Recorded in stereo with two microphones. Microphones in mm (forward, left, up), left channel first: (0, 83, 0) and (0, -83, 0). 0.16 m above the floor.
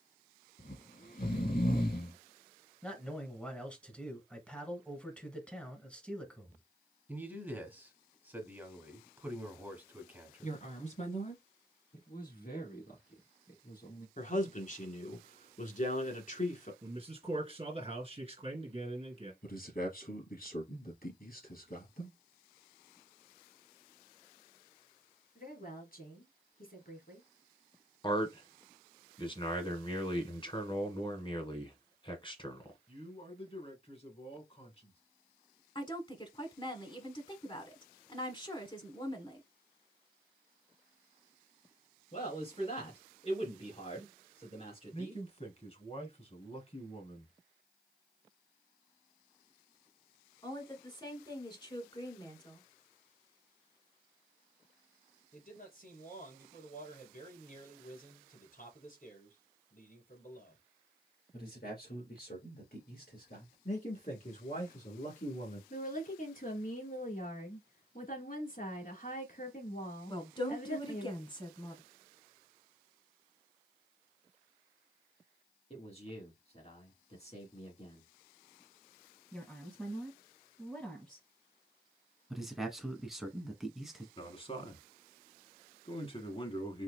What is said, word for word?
Not knowing what else to do, I paddled over to the town of Steilacoom. Can you do this? Said the young lady, putting her horse to a canter. Your arms, my lord? It was very lucky. It was only... Her husband, she knew, was down at a tree... When Missus Cork saw the house, she exclaimed again and again. But is it absolutely certain that the East has got them? Very well, Jane, he said briefly. Art is neither merely internal nor merely external. You are the directors of all conscience. I don't think it quite manly even to think about it, and I'm sure it isn't womanly. Well, as for that, it wouldn't be hard, said the master thief. Make him think his wife is a lucky woman. Only that the same thing is true of Greenmantle. It did not seem long before the water had very nearly risen to the top of the stairs, leading from below. But is it absolutely certain that the East has got them? Make him think his wife is a lucky woman. We were looking into a mean little yard, with on one side a high curving wall. Well, don't do it again, said Mother. It was you, said I, that saved me again. Your arms, my lord? What arms? But is it absolutely certain that the East has... Not a sign. Going to the window, he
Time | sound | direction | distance
0.6 | snoring | 60° left (ahead or behind) | 1.6 m
2.8 | a man speaking | 5° left (ahead or behind) | 1.4 m
7.1 | a man speaking | 10° right (ahead or behind) | 1.6 m
10.4 | a woman speaking | 50° left (ahead or behind) | 2.5 m
11.9 | a man speaking | 60° left (ahead or behind) | 2 m
14.2 | a man speaking | 50° left (ahead or behind) | 1.6 m
16.8 | a man speaking | 35° right (ahead or behind) | 2 m
19.4 | a man speaking | 65° left (ahead or behind) | 2.5 m
25.4 | a woman speaking | 65° left (ahead or behind) | 3 m
28.0 | a man speaking | 30° left (ahead or behind) | 1.5 m
32.9 | a man speaking | 40° left (ahead or behind) | 1.9 m
35.8 | a woman speaking | 30° left (ahead or behind) | 1.2 m
42.1 | a man speaking | 40° left (ahead or behind) | 2.5 m
44.9 | a man speaking | 40° left (ahead or behind) | 1.7 m
50.4 | a woman speaking | 25° left (ahead or behind) | 1.7 m
55.3 | a man speaking | 55° left (ahead or behind) | 3 m
61.3 | a man speaking | 65° left (ahead or behind) | 2.5 m
63.6 | a man speaking | 50° left (ahead or behind) | 1.7 m
65.7 | a woman speaking | 60° left (ahead or behind) | 2.0 m
70.1 | a woman speaking | 30° left (ahead or behind) | 1.4 m
75.7 | a man speaking | 40° left (ahead or behind) | 2 m
79.3 | a woman speaking | 5° left (ahead or behind) | 1.6 m
82.3 | a man speaking | centre (ahead or behind) | 1.2 m
84.2 | a man speaking | 35° left (ahead or behind) | 1.3 m